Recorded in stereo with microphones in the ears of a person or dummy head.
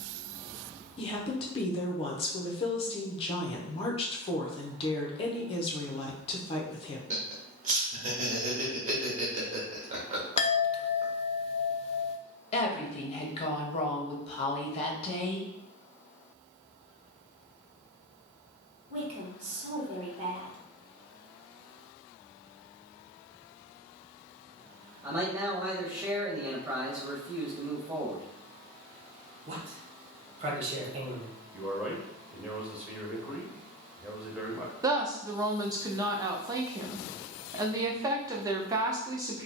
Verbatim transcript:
He happened to be there once when the Philistine giant marched forth and dared any Israelite to fight with him. Everything had gone wrong with Polly that day. Wickham was so very bad. I might now either share in the enterprise or refuse to move forward. What? Private Sheriff England. You are right. It narrows the sphere of inquiry. Narrows it very much. Thus, the Romans could not outflank him, and the effect of their vastly superior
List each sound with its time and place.
1.0 s a woman speaking: 35° left (ahead or behind), 0.8 m
7.1 s laughter: 40° right (ahead or behind), 1.0 m
10.4 s a chime: 40° left (ahead or behind), 0.6 m
12.5 s a woman speaking: 40° left (ahead or behind), 1.0 m
18.9 s a woman speaking: 35° right (ahead or behind), 1.1 m
25.0 s a man speaking: 20° right (ahead or behind), 1.0 m
29.5 s a man speaking: 35° right (ahead or behind), 1.6 m
31.5 s a man speaking: 5° right (ahead or behind), 0.9 m
34.8 s a woman speaking: 20° right (ahead or behind), 0.6 m